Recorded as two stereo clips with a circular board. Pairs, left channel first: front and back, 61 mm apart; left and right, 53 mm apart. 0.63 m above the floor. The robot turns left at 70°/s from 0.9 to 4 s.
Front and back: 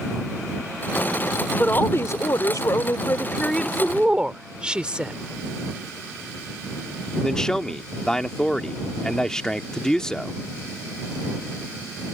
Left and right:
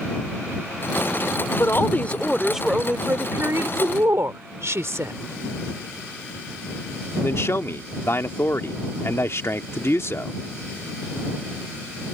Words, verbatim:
But all these orders were only for the period of the war, she said. Then show me thine authority and thy strength to do so.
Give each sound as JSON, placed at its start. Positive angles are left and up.
{"t": 1.6, "sound": "a woman speaking", "azimuth_deg": 65}
{"t": 7.2, "sound": "a man speaking", "azimuth_deg": 80}